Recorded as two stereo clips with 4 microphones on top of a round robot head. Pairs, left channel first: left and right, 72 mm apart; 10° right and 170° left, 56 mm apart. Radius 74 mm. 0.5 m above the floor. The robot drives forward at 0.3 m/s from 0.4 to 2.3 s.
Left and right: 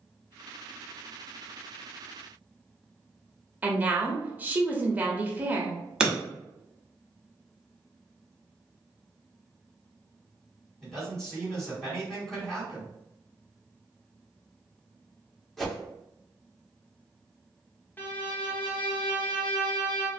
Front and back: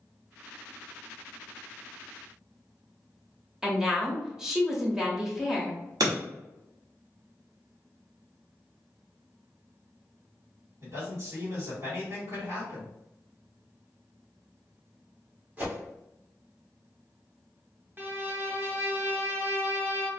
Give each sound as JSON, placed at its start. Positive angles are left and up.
{"t": 3.6, "sound": "a woman speaking", "azimuth_deg": -120, "distance_m": 0.9}
{"t": 6.0, "sound": "breaking glass", "azimuth_deg": -170, "distance_m": 1.0}
{"t": 10.8, "sound": "a man speaking", "azimuth_deg": 175, "distance_m": 1.8}
{"t": 15.6, "sound": "a whoosh", "azimuth_deg": 175, "distance_m": 1.2}
{"t": 18.0, "sound": "a violin", "azimuth_deg": 140, "distance_m": 0.9}